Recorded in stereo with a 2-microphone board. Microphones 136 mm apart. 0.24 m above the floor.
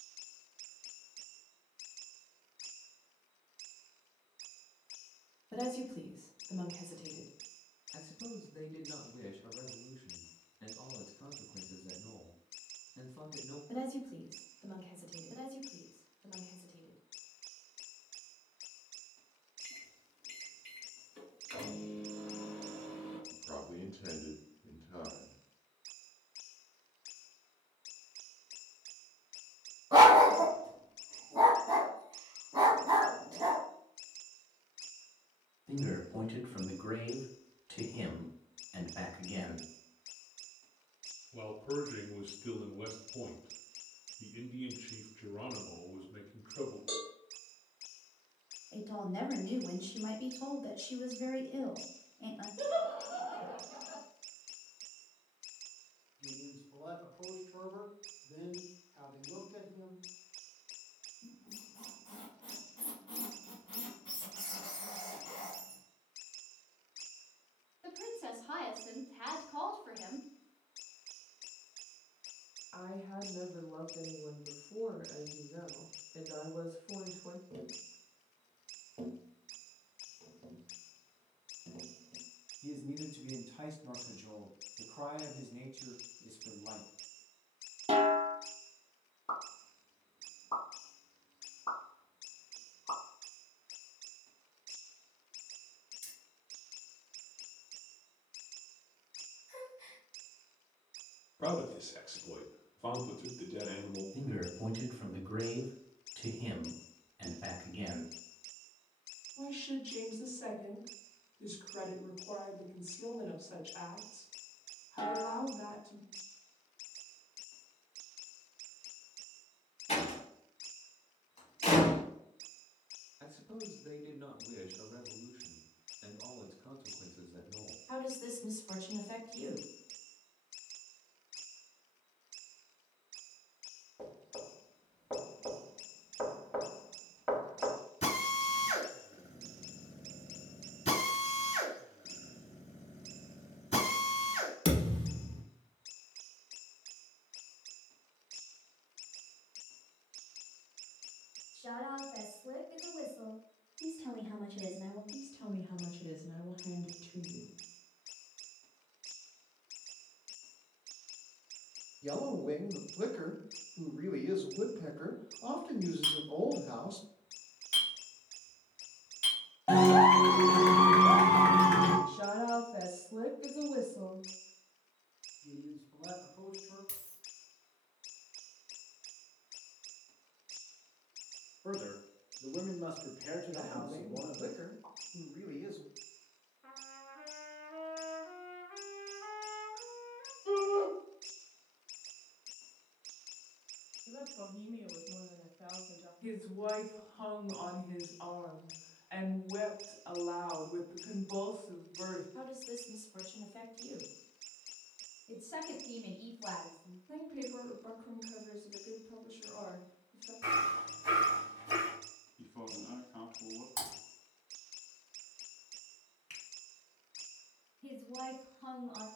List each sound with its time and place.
5.5 s a woman speaking: 30° left (ahead or behind), 1.2 m
7.9 s a man speaking: 20° left (ahead or behind), 1.6 m
13.7 s a woman speaking: 20° left (ahead or behind), 1.1 m
15.3 s a woman speaking: 10° left (ahead or behind), 1.1 m
19.6 s a microwave: 5° right (ahead or behind), 1.5 m
23.3 s a man speaking: 25° left (ahead or behind), 1.2 m
29.9 s a dog barking: 30° right (ahead or behind), 0.6 m
35.7 s a man speaking: 15° left (ahead or behind), 1.1 m
41.3 s a man speaking: 25° left (ahead or behind), 1.6 m
46.9 s a cowbell: 5° right (ahead or behind), 0.9 m
48.7 s a woman speaking: 20° left (ahead or behind), 0.9 m
52.6 s laughter: 15° right (ahead or behind), 1.6 m
56.2 s a man speaking: 10° right (ahead or behind), 1.3 m
61.2 s a squeak: 40° left (ahead or behind), 1.3 m
67.8 s a woman speaking: 10° left (ahead or behind), 1.3 m
72.7 s a woman speaking: 5° right (ahead or behind), 1.3 m
77.5 s tapping: 55° right (ahead or behind), 0.7 m
82.6 s a man speaking: 25° right (ahead or behind), 1.2 m
87.9 s a snare drum: 45° right (ahead or behind), 0.6 m
89.3 s a pop: 30° left (ahead or behind), 1.0 m
96.0 s keys jangling: 55° left (ahead or behind), 1.7 m
99.5 s a gasp: 30° left (ahead or behind), 1.6 m
101.4 s a man speaking: 30° left (ahead or behind), 1.2 m
104.1 s a man speaking: 15° left (ahead or behind), 1.9 m
109.4 s a woman speaking: 40° left (ahead or behind), 1.9 m
115.0 s a snare drum: 35° left (ahead or behind), 0.7 m
119.9 s a door slam: 50° left (ahead or behind), 1.0 m
123.2 s a man speaking: 15° right (ahead or behind), 1.0 m
127.9 s a woman speaking: 25° left (ahead or behind), 1.9 m
134.0 s knocking: 5° left (ahead or behind), 0.6 m
138.0 s a drill: 50° left (ahead or behind), 1.7 m
144.7 s a thud: 40° left (ahead or behind), 0.8 m
151.5 s a woman speaking: 30° left (ahead or behind), 1.7 m
153.8 s a woman speaking: 15° left (ahead or behind), 1.8 m
155.1 s a woman speaking: 40° left (ahead or behind), 1.8 m
162.0 s a man speaking: centre (ahead or behind), 1.0 m
166.0 s a clink: 55° left (ahead or behind), 1.5 m
169.7 s a clap: 15° left (ahead or behind), 0.9 m
172.1 s a woman speaking: 30° right (ahead or behind), 1.1 m
175.4 s a man speaking: 15° right (ahead or behind), 1.3 m
176.9 s a dropped coin: 65° left (ahead or behind), 1.6 m
181.6 s a man speaking: 30° left (ahead or behind), 1.5 m
183.5 s a man speaking: 20° left (ahead or behind), 1.0 m
184.8 s a pop: centre (ahead or behind), 1.4 m
186.6 s a trumpet: 10° left (ahead or behind), 1.1 m
190.4 s a shout: 50° left (ahead or behind), 1.5 m
194.1 s a woman speaking: 10° right (ahead or behind), 0.9 m
196.2 s a woman speaking: 5° right (ahead or behind), 1.4 m
202.3 s a woman speaking: 20° left (ahead or behind), 0.9 m
205.3 s a woman speaking: 20° left (ahead or behind), 1.1 m
207.1 s a woman speaking: 5° right (ahead or behind), 1.2 m
210.4 s hammering: 20° right (ahead or behind), 0.9 m
212.4 s a man speaking: 10° right (ahead or behind), 1.1 m
213.8 s typing on a keyboard: 15° left (ahead or behind), 1.8 m
216.3 s a finger snap: 55° left (ahead or behind), 1.8 m
217.8 s a woman speaking: 15° left (ahead or behind), 1.8 m